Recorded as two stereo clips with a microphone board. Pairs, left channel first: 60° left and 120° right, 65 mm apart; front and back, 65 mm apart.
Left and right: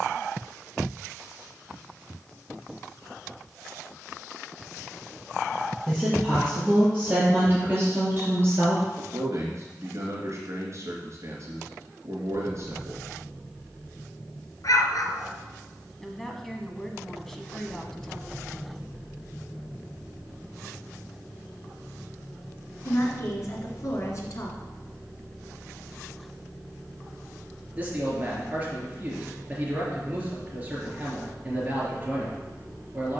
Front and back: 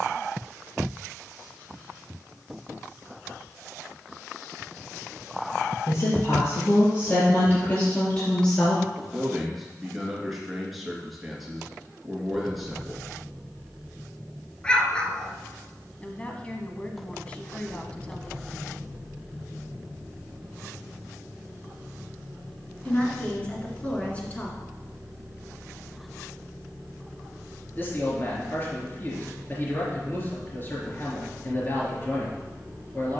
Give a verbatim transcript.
Is it possible, said Monte Cristo to himself, Buildings, begun under strange circumstances, were more than simple. And without hearing a word more, she hurried off to tell Lucy. Do not gaze at the floor as you talk. This the old man harshly refused, but he directed Musa to a certain hamlet in the valley adjoining, where a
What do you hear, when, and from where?
5.9 s a woman speaking: 30° right, 4.5 m; by 8.8 s 80° right, 3 m
9.0 s a man speaking: 90° right, 2.5 m
14.6 s an explosion: 75° left, 0.9 m
16.0 s a woman speaking: 15° right, 1.0 m
22.9 s a woman speaking: 60° left, 2 m
27.8 s a man speaking: 55° right, 3.5 m